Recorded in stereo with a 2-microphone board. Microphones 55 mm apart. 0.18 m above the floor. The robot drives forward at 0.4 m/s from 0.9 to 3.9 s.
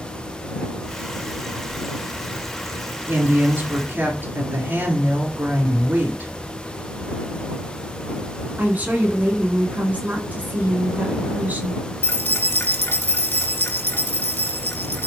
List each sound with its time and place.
3.1 s a woman speaking: 40° right (ahead or behind), 2.5 m
8.6 s a woman speaking: 35° right (ahead or behind), 1.9 m
12.0 s keys jangling: 45° left (ahead or behind), 1.4 m